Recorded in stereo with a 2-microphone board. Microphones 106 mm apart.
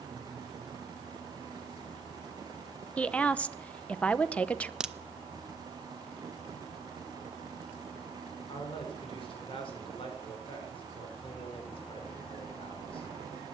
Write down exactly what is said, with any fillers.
He asked if I would take a trip. Our light produced a thousand delightful effects to our tiny living quarters in the house.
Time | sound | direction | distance
3.0 | a woman speaking | 10° left (ahead or behind) | 0.7 m
4.8 | a crack | 5° right (ahead or behind) | 0.7 m
8.5 | a man speaking | 55° left (ahead or behind) | 5 m